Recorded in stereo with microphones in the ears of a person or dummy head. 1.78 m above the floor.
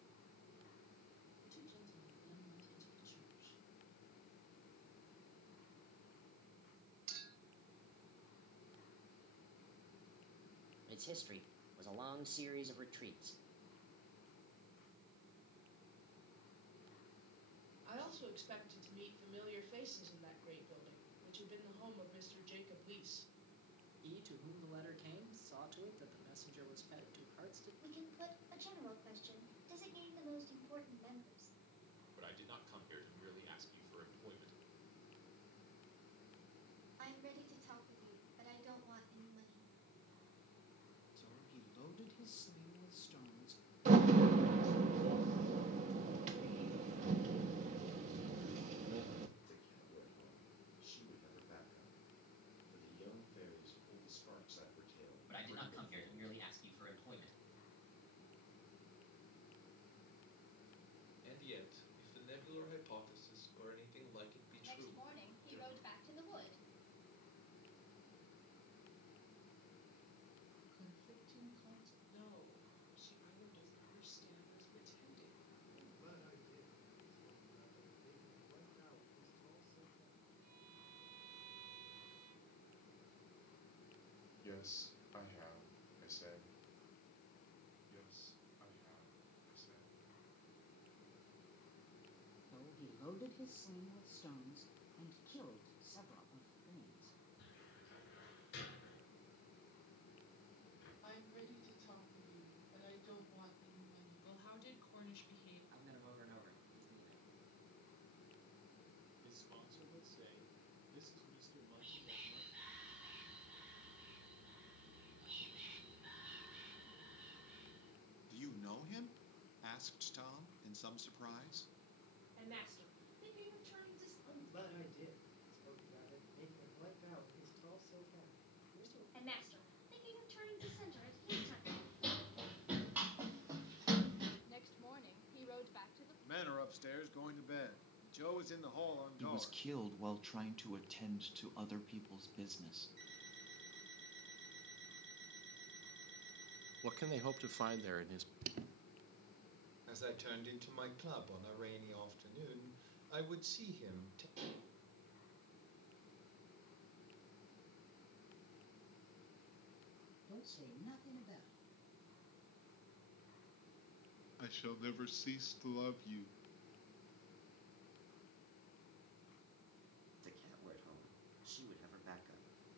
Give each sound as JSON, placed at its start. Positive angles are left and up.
{"t": 1.4, "sound": "a woman speaking", "side_deg": 20, "distance_m": 4.0}
{"t": 7.1, "sound": "a clink", "side_deg": -65, "distance_m": 3.5}
{"t": 10.9, "sound": "a man speaking", "side_deg": -25, "distance_m": 0.9}
{"t": 17.9, "sound": "a woman speaking", "side_deg": -40, "distance_m": 4.0}
{"t": 24.0, "sound": "a man speaking", "side_deg": -70, "distance_m": 1.9}
{"t": 27.8, "sound": "a woman speaking", "side_deg": -15, "distance_m": 4.5}
{"t": 32.2, "sound": "a man speaking", "side_deg": -25, "distance_m": 3.0}
{"t": 37.0, "sound": "a woman speaking", "side_deg": -55, "distance_m": 2.0}
{"t": 41.2, "sound": "a woman speaking", "side_deg": 45, "distance_m": 1.3}
{"t": 43.9, "sound": "a door slam", "side_deg": -40, "distance_m": 1.4}
{"t": 49.5, "sound": "a man speaking", "side_deg": 40, "distance_m": 3.0}
{"t": 55.3, "sound": "a man speaking", "side_deg": 15, "distance_m": 8.0}
{"t": 61.2, "sound": "a man speaking", "side_deg": 50, "distance_m": 3.0}
{"t": 64.6, "sound": "a woman speaking", "side_deg": 20, "distance_m": 7.0}
{"t": 70.7, "sound": "a woman speaking", "side_deg": 0, "distance_m": 6.5}
{"t": 72.1, "sound": "a woman speaking", "side_deg": 40, "distance_m": 4.0}
{"t": 75.7, "sound": "a man speaking", "side_deg": 15, "distance_m": 8.0}
{"t": 80.4, "sound": "a violin", "side_deg": -40, "distance_m": 7.0}
{"t": 84.4, "sound": "a man speaking", "side_deg": 20, "distance_m": 3.0}
{"t": 87.9, "sound": "a man speaking", "side_deg": 10, "distance_m": 7.5}
{"t": 92.5, "sound": "a woman speaking", "side_deg": 15, "distance_m": 1.3}
{"t": 97.4, "sound": "a cupboard door", "side_deg": 70, "distance_m": 4.0}
{"t": 101.0, "sound": "a woman speaking", "side_deg": 35, "distance_m": 4.5}
{"t": 104.2, "sound": "a woman speaking", "side_deg": 80, "distance_m": 2.5}
{"t": 105.7, "sound": "a man speaking", "side_deg": -65, "distance_m": 4.0}
{"t": 109.2, "sound": "a man speaking", "side_deg": -30, "distance_m": 6.0}
{"t": 111.4, "sound": "whispering", "side_deg": -5, "distance_m": 6.5}
{"t": 118.3, "sound": "a man speaking", "side_deg": 70, "distance_m": 1.1}
{"t": 122.4, "sound": "a woman speaking", "side_deg": -55, "distance_m": 3.5}
{"t": 124.2, "sound": "a man speaking", "side_deg": 40, "distance_m": 6.0}
{"t": 129.1, "sound": "a woman speaking", "side_deg": 5, "distance_m": 4.5}
{"t": 130.6, "sound": "running footsteps", "side_deg": 40, "distance_m": 4.0}
{"t": 134.5, "sound": "a woman speaking", "side_deg": 20, "distance_m": 1.2}
{"t": 136.2, "sound": "a man speaking", "side_deg": 75, "distance_m": 0.9}
{"t": 139.2, "sound": "a man speaking", "side_deg": -5, "distance_m": 0.8}
{"t": 143.0, "sound": "an alarm clock", "side_deg": -35, "distance_m": 3.0}
{"t": 146.8, "sound": "a man speaking", "side_deg": -65, "distance_m": 0.5}
{"t": 148.4, "sound": "an alarm", "side_deg": -45, "distance_m": 0.8}
{"t": 149.9, "sound": "a man speaking", "side_deg": -85, "distance_m": 2.0}
{"t": 154.4, "sound": "dishes clattering", "side_deg": -40, "distance_m": 4.0}
{"t": 160.3, "sound": "a man speaking", "side_deg": 25, "distance_m": 5.5}
{"t": 164.4, "sound": "a man speaking", "side_deg": 60, "distance_m": 0.6}
{"t": 170.2, "sound": "a man speaking", "side_deg": -80, "distance_m": 1.7}